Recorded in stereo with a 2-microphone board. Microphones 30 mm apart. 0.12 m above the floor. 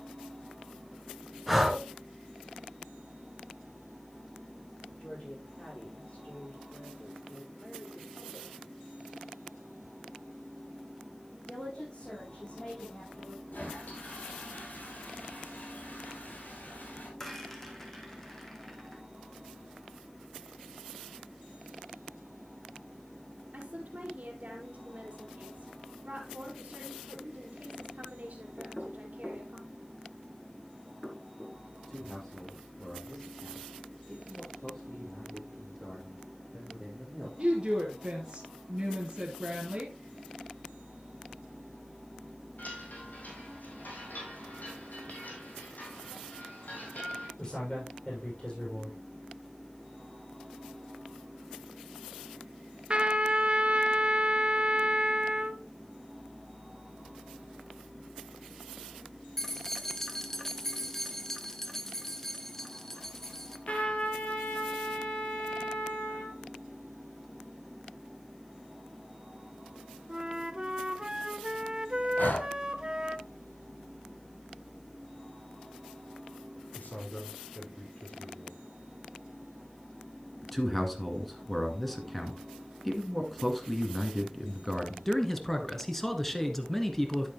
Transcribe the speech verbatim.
Georgia Patty exchanged records with Prairie Republic. Diligent search is making after report. I slipped my hand down into the medicine case, brought forth the search equipment and the case's combination of drugs which I carried upon. Two households were on this account, even more closely united in the garden than within the mill. You do it, Vince, Newman said grandly. Usanga had reaped his reward. Two households were on this account even more closely united in the garden. During his progress, he saw the shades of many people of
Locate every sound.
1.5 s breathing: centre (ahead or behind), 1.3 m
5.0 s a woman speaking: 45° left (ahead or behind), 8.5 m
11.5 s a woman speaking: 40° left (ahead or behind), 6.5 m
13.5 s a toilet flushing: 65° left (ahead or behind), 3.5 m
17.2 s a rattle: 15° left (ahead or behind), 2 m
23.5 s a woman speaking: 55° right (ahead or behind), 2.5 m
28.6 s knocking: 20° left (ahead or behind), 1.6 m
31.8 s a man speaking: 25° left (ahead or behind), 4 m
37.4 s a woman speaking: 25° right (ahead or behind), 2.5 m
42.6 s a chime: 70° left (ahead or behind), 4 m
47.4 s a man speaking: 25° left (ahead or behind), 5.5 m
52.9 s a trumpet: 40° right (ahead or behind), 0.7 m
59.4 s keys jangling: 10° left (ahead or behind), 0.8 m
63.7 s a trumpet: 50° left (ahead or behind), 2.5 m
70.1 s a flute: 25° right (ahead or behind), 0.5 m
72.2 s breathing: 70° left (ahead or behind), 1.1 m
76.7 s a man speaking: 75° left (ahead or behind), 5.5 m
80.4 s a man speaking: 5° left (ahead or behind), 1.7 m
85.0 s a man speaking: 10° left (ahead or behind), 1.2 m